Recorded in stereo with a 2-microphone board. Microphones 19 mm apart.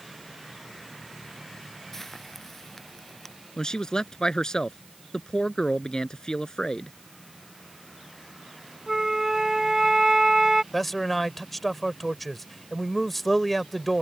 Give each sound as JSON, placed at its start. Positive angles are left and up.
{"t": 1.9, "sound": "frying", "side_deg": 20}
{"t": 3.6, "sound": "a man speaking", "side_deg": 45}
{"t": 8.9, "sound": "a flute", "side_deg": -25}
{"t": 10.7, "sound": "a man speaking", "side_deg": 10}